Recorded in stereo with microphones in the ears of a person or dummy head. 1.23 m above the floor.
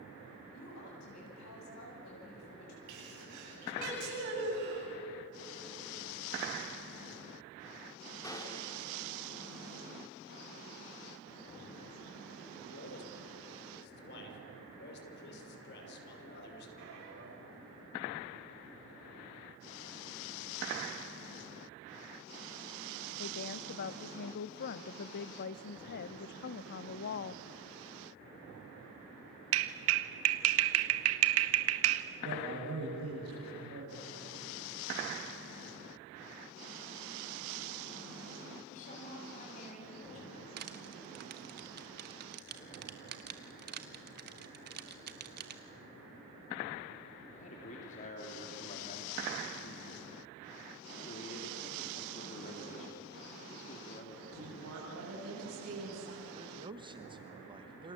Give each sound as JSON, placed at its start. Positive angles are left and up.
{"t": 0.5, "sound": "a woman speaking", "side_deg": 85, "distance_m": 7.5}
{"t": 2.9, "sound": "a sneeze", "side_deg": -70, "distance_m": 9.0}
{"t": 8.2, "sound": "a gunshot", "side_deg": 15, "distance_m": 3.0}
{"t": 12.7, "sound": "a man speaking", "side_deg": 60, "distance_m": 5.5}
{"t": 16.8, "sound": "a squeak", "side_deg": -65, "distance_m": 4.5}
{"t": 23.2, "sound": "a woman speaking", "side_deg": 55, "distance_m": 0.6}
{"t": 29.5, "sound": "a clap", "side_deg": -80, "distance_m": 1.4}
{"t": 32.2, "sound": "a man speaking", "side_deg": -85, "distance_m": 7.5}
{"t": 38.7, "sound": "a woman speaking", "side_deg": 40, "distance_m": 9.5}
{"t": 40.6, "sound": "crushing", "side_deg": -55, "distance_m": 0.9}
{"t": 47.3, "sound": "a man speaking", "side_deg": 40, "distance_m": 2.5}
{"t": 54.3, "sound": "a woman speaking", "side_deg": -80, "distance_m": 8.0}
{"t": 56.3, "sound": "a man speaking", "side_deg": -25, "distance_m": 1.4}